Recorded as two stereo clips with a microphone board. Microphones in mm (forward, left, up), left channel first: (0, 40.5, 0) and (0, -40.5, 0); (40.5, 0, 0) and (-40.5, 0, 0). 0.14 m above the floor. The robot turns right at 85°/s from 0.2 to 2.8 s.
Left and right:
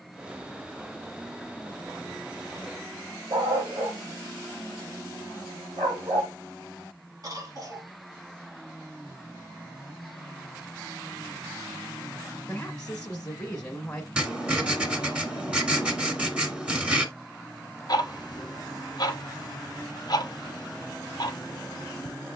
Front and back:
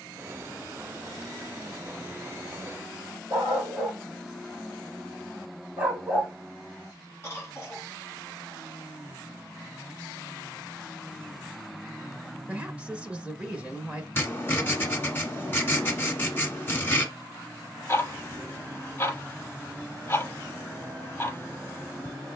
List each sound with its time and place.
3.3 s a dog barking: 105° right, 2 m
7.2 s a cough: 60° right, 2.5 m
12.5 s a woman speaking: 135° left, 1.0 m
14.2 s writing: 25° right, 1.3 m
17.9 s ticking: 60° left, 0.8 m